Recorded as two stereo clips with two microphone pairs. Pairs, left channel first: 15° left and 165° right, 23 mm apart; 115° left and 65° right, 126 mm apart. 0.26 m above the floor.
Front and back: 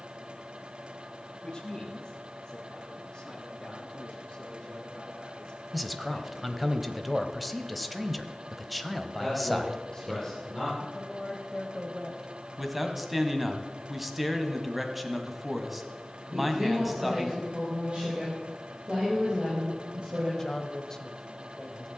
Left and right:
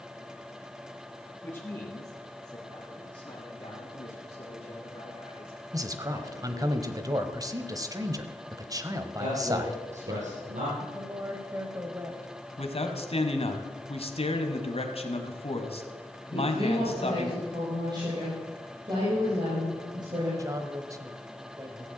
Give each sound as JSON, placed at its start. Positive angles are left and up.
{"t": 1.4, "sound": "a man speaking", "azimuth_deg": 50, "distance_m": 1.4}
{"t": 5.7, "sound": "a man speaking", "azimuth_deg": -80, "distance_m": 1.1}
{"t": 9.2, "sound": "a man speaking", "azimuth_deg": -60, "distance_m": 7.5}
{"t": 10.8, "sound": "a woman speaking", "azimuth_deg": -50, "distance_m": 1.4}
{"t": 12.6, "sound": "a man speaking", "azimuth_deg": 115, "distance_m": 1.6}
{"t": 16.3, "sound": "a woman speaking", "azimuth_deg": -120, "distance_m": 6.5}
{"t": 20.4, "sound": "a man speaking", "azimuth_deg": -35, "distance_m": 1.2}